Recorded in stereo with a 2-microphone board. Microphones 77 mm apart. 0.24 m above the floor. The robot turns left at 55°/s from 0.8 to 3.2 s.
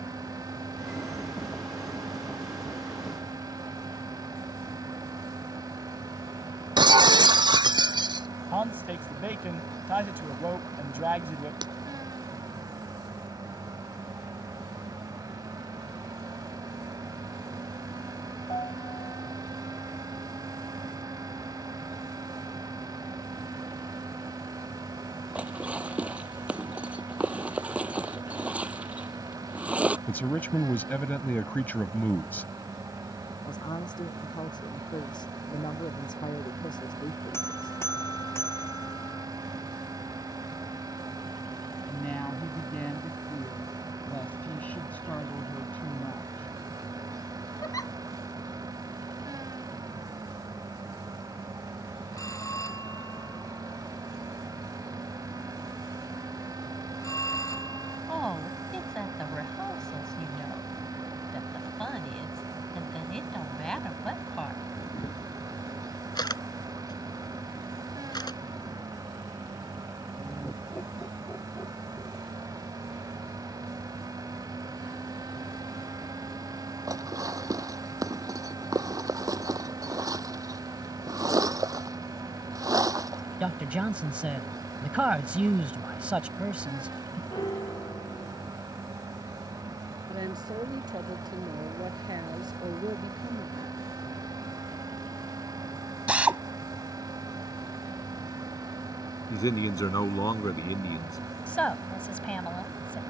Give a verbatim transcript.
Hans takes the bacon, ties it to a rope, and drags it with But Sir Richmond was evidently a creature of moods. As honesty and culture increased, the number of inspired epistles decreases. And now he began to fear lest he should startle her too much. Oh, it's at the rehearsals, you know, that the fun is, and then it don't matter what part. Doctor Johnson said, the cards used by such persons. But I am sorely troubled to know what has or will become of them. These Indians are no longer the Indians. So, Missus Pamela, said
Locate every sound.
6.8 s breaking glass: 80° right
8.5 s a man speaking: 25° right (ahead or behind)
11.6 s breaking glass: 80° right
18.5 s a piano: 70° left (ahead or behind)
25.4 s dishes clattering: 15° right (ahead or behind)
30.1 s a man speaking: 25° left (ahead or behind)
33.5 s a woman speaking: 75° left (ahead or behind)
37.3 s a buzzer: 35° left (ahead or behind)
41.9 s a woman speaking: 20° left (ahead or behind)
47.6 s a giggle: 50° left (ahead or behind)
52.1 s a bell: 45° left (ahead or behind)
58.1 s a woman speaking: 10° left (ahead or behind)
64.8 s a camera shutter: 70° left (ahead or behind)
70.2 s laughter: 25° left (ahead or behind)
76.9 s dishes clattering: 50° right (ahead or behind)
83.4 s a man speaking: 15° right (ahead or behind)
87.3 s a piano: 60° left (ahead or behind)
90.1 s a woman speaking: 65° right (ahead or behind)
96.1 s a drill: 20° right (ahead or behind)
99.3 s a man speaking: 55° left (ahead or behind)
101.5 s a woman speaking: 20° left (ahead or behind)